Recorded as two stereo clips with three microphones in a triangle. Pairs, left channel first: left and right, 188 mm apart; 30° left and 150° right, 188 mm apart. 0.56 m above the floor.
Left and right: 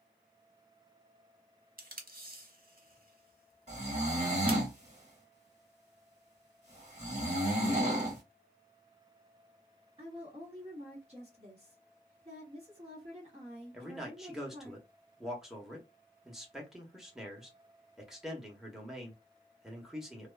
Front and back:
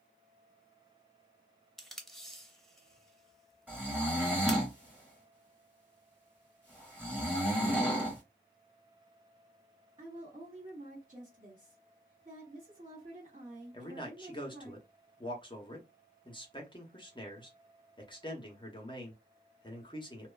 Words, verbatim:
Just this, that Missus Lawford and I... Every night she goes to it, walks over it, inspecting her snares, extending her domain, and increasing it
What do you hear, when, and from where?
1.8 s tape being pulled: 60° right, 0.6 m
3.7 s snoring: 75° right, 1.4 m
10.0 s a woman speaking: 130° right, 1.6 m
13.7 s a man speaking: 5° right, 0.8 m